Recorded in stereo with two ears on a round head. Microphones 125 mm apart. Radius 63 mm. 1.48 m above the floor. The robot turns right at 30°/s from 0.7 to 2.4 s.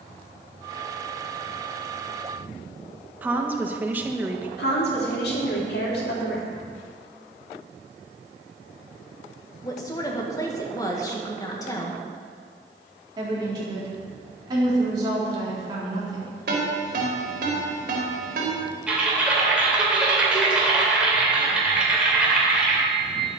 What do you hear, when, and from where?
3.2 s a woman speaking: 15° right (ahead or behind), 1.2 m
4.6 s a woman speaking: 90° left, 3.5 m
9.6 s a woman speaking: 25° left (ahead or behind), 1.8 m
13.2 s a woman speaking: 30° right (ahead or behind), 4 m
16.5 s a ringtone: 75° right (ahead or behind), 4.5 m
18.9 s typing on a keyboard: 10° right (ahead or behind), 2.5 m